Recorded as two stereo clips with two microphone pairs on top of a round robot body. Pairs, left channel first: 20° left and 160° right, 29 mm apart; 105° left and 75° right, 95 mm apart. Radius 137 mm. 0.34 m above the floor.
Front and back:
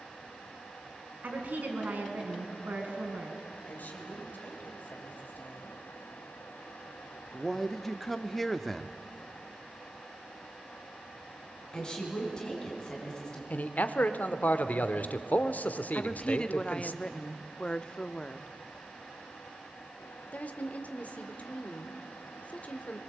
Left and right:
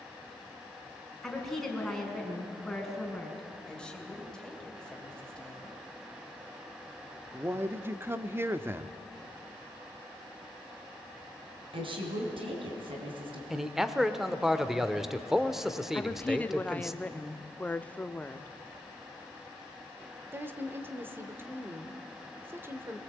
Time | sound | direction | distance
1.2 | a woman speaking | 165° right | 4.5 m
3.7 | a woman speaking | 30° left | 3.5 m
7.3 | a man speaking | 85° right | 0.9 m
11.7 | a woman speaking | 45° right | 4 m
13.5 | a man speaking | 15° left | 1.3 m
15.9 | a woman speaking | 65° left | 0.9 m
20.3 | a woman speaking | 10° right | 1.6 m